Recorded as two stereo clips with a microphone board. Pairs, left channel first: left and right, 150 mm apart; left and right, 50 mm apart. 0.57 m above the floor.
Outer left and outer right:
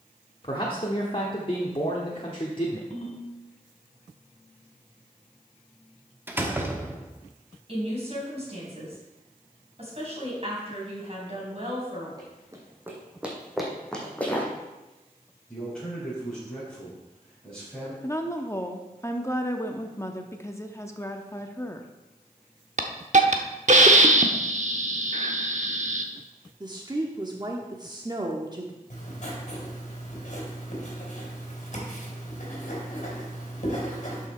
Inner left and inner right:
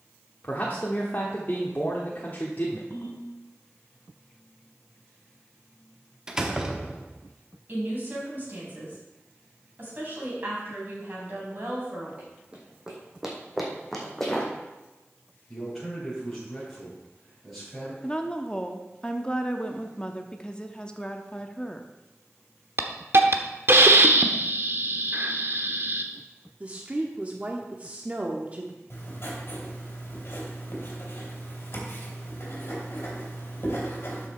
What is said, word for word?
Perhaps the mere fact of being born in the country did make you. In new circumstances, especially after you have done well for a week. The alternative was dreadful, as family. But on the whole, I'm glad I went with Mother because it has gratified her. The street was white with snow, which had...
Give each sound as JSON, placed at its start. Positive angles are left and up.
{"t": 0.4, "sound": "a man speaking", "side_deg": 35, "distance_m": 1.1}
{"t": 2.9, "sound": "a ringtone", "side_deg": 45, "distance_m": 3.0}
{"t": 6.3, "sound": "a door slam", "side_deg": -15, "distance_m": 1.0}
{"t": 7.7, "sound": "a woman speaking", "side_deg": -45, "distance_m": 4.0}
{"t": 12.2, "sound": "running footsteps", "side_deg": -25, "distance_m": 2.0}
{"t": 15.5, "sound": "a man speaking", "side_deg": 5, "distance_m": 4.0}
{"t": 18.0, "sound": "a woman speaking", "side_deg": 20, "distance_m": 0.8}
{"t": 22.8, "sound": "a hiss", "side_deg": -55, "distance_m": 0.9}
{"t": 26.6, "sound": "a woman speaking", "side_deg": -30, "distance_m": 0.9}
{"t": 28.9, "sound": "writing", "side_deg": 55, "distance_m": 3.0}